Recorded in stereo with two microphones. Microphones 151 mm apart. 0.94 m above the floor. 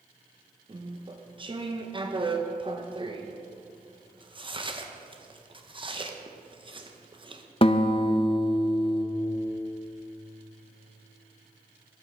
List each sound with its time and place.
0.7 s chewing: 35° right (ahead or behind), 0.7 m
7.6 s a guitar: 35° left (ahead or behind), 0.7 m